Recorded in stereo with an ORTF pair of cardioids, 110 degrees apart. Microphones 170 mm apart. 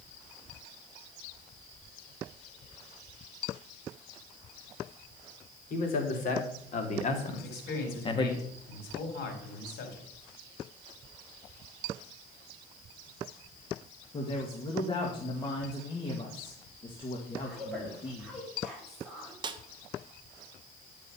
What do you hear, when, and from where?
5.7 s a man speaking: 55° left, 3 m; by 8.4 s 25° left, 1.3 m
7.4 s a man speaking: 70° left, 3.5 m
14.1 s a man speaking: 30° left, 1.9 m
17.5 s a woman speaking: straight ahead, 6 m
19.4 s a snare drum: 25° right, 0.9 m